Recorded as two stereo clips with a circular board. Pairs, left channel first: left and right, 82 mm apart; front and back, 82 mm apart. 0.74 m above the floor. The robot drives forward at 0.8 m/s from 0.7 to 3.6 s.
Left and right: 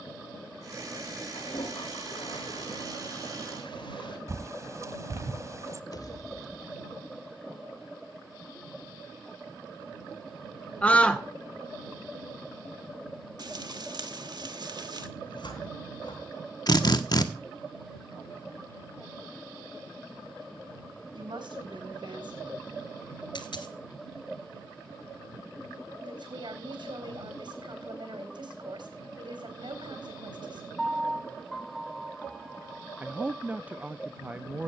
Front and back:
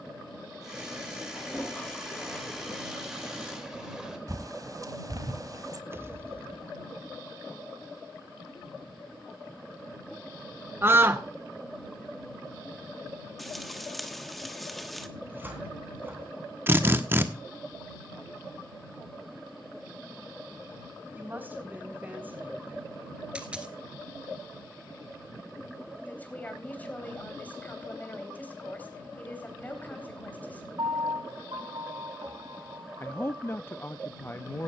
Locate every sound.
1.3 s a toilet flushing: 70° left, 3.5 m; by 4.2 s 100° left, 3.5 m
4.3 s a bird: 140° right, 1.2 m
5.9 s a pop: 125° left, 0.6 m
10.8 s a scream: 150° left, 0.8 m
13.4 s frying: 85° right, 1.4 m
15.2 s a cupboard door: 115° left, 3 m
16.7 s a drill: 120° left, 1.2 m
21.1 s a woman speaking: 110° right, 4 m
23.4 s a dropped coin: 105° left, 1.8 m
26.1 s a woman speaking: 70° right, 3.5 m
30.8 s a piano: 175° left, 3 m
33.0 s a man speaking: 35° right, 0.6 m